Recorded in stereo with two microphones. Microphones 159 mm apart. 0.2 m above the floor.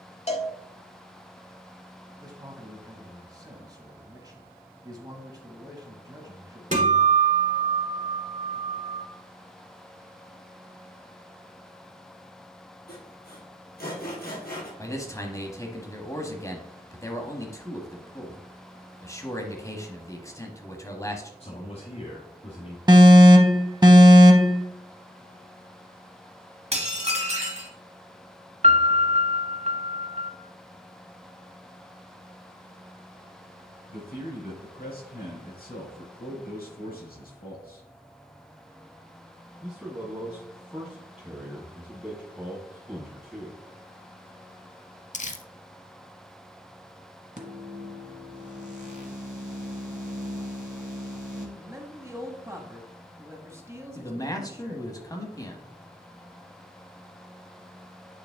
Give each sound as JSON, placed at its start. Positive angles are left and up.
{"t": 0.3, "sound": "a cowbell", "side_deg": 40, "distance_m": 0.7}
{"t": 2.2, "sound": "a man speaking", "side_deg": -25, "distance_m": 1.2}
{"t": 6.7, "sound": "a guitar", "side_deg": -50, "distance_m": 1.6}
{"t": 12.9, "sound": "sawing", "side_deg": 65, "distance_m": 3.5}
{"t": 14.8, "sound": "a man speaking", "side_deg": 20, "distance_m": 1.0}
{"t": 21.4, "sound": "a man speaking", "side_deg": 40, "distance_m": 1.3}
{"t": 22.9, "sound": "an alarm", "side_deg": -25, "distance_m": 0.8}
{"t": 26.7, "sound": "dishes clattering", "side_deg": -40, "distance_m": 1.2}
{"t": 28.6, "sound": "a piano", "side_deg": -45, "distance_m": 0.6}
{"t": 33.9, "sound": "a man speaking", "side_deg": 65, "distance_m": 3.5}
{"t": 39.6, "sound": "a man speaking", "side_deg": 0, "distance_m": 1.8}
{"t": 45.1, "sound": "crumpling", "side_deg": 50, "distance_m": 0.6}
{"t": 47.4, "sound": "a microwave", "side_deg": -50, "distance_m": 1.2}
{"t": 51.6, "sound": "a man speaking", "side_deg": -15, "distance_m": 1.0}
{"t": 54.0, "sound": "a man speaking", "side_deg": 20, "distance_m": 1.0}